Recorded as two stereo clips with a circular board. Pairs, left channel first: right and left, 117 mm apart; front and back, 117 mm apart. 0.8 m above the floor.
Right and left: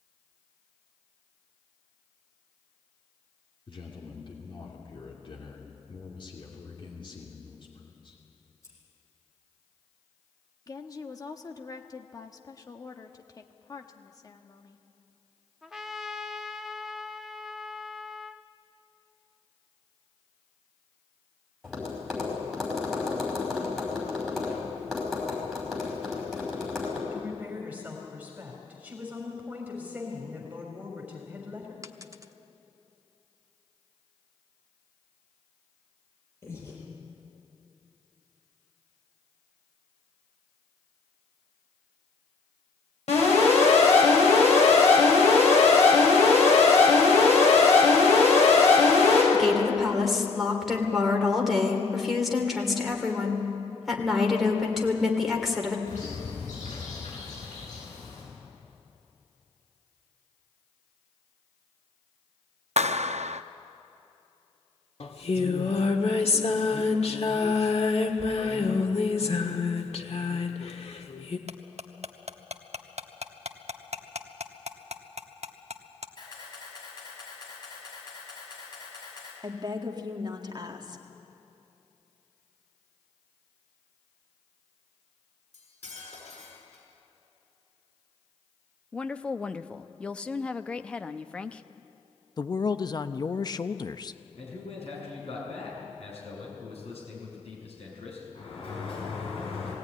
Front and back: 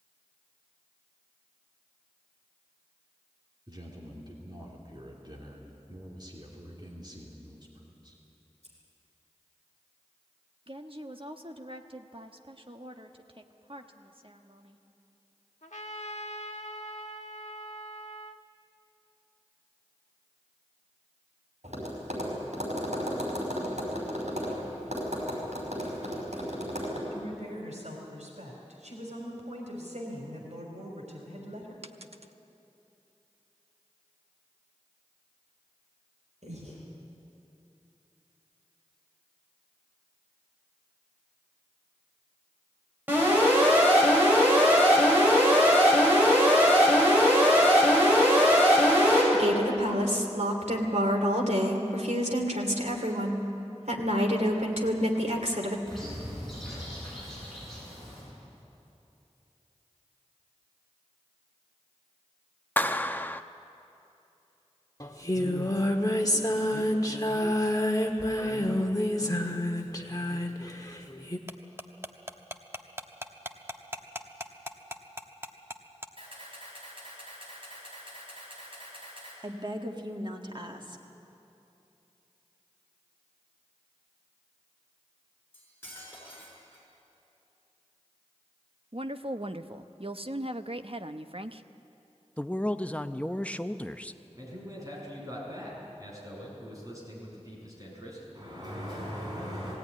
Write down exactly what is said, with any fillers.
The gentleman did not appear at dinner, nor was he ever again seen in those parts. Genji was also directed by special order to take part in the ceremony. In her very self-respect, she was on the point of saying that Lord Warburton had let her. Locked and barred all day, refused entrance to everyone. At night it opened to admit the exit of it. You are my sunshine, my only sunshine. You I beg of you not to ask. Wonderful, wonderful. You'll soon have a great head on you, Frank. The world is on your shoulders. And who went after you got back? Asked Owen, who was listening with the deepest interest.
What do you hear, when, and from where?
3.7 s a man speaking: 130° right, 3 m
8.6 s scissors: 155° right, 5 m
10.7 s a woman speaking: 145° right, 1.2 m
15.6 s a trumpet: straight ahead, 1.1 m
21.6 s tapping: straight behind, 5.5 m
27.1 s a woman speaking: 165° left, 3.5 m
31.8 s a dropped coin: 155° left, 0.7 m
36.4 s breathing: 160° right, 7.5 m
43.1 s an alarm: 105° right, 6.5 m
49.3 s a woman speaking: straight behind, 3 m
55.9 s a bird: 90° right, 9 m
62.8 s a clap: 75° left, 0.5 m
65.0 s singing: 60° right, 1.3 m
71.5 s cutlery clinking: 110° left, 1.0 m
76.2 s a camera shutter: 140° right, 6 m
79.4 s a woman speaking: 140° left, 1.9 m
85.5 s cutlery clinking: 70° right, 6 m
88.9 s a woman speaking: 170° right, 0.7 m
92.4 s a man speaking: 70° right, 0.6 m
94.3 s a man speaking: 120° right, 6.5 m
98.3 s a sliding door: 125° right, 6 m